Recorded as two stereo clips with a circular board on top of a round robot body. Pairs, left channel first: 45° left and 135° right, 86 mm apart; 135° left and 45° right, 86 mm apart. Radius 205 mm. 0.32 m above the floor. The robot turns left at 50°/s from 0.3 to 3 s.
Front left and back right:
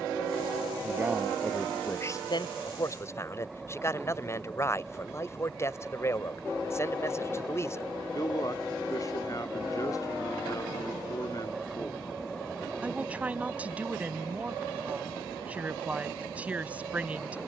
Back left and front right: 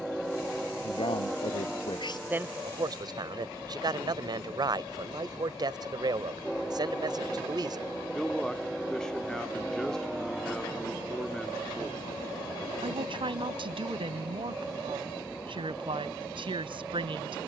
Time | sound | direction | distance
0.8 | a man speaking | 165° left | ?
2.3 | a man speaking | 25° left | ?
8.2 | a man speaking | 55° left | ?
12.8 | a woman speaking | 60° right | ?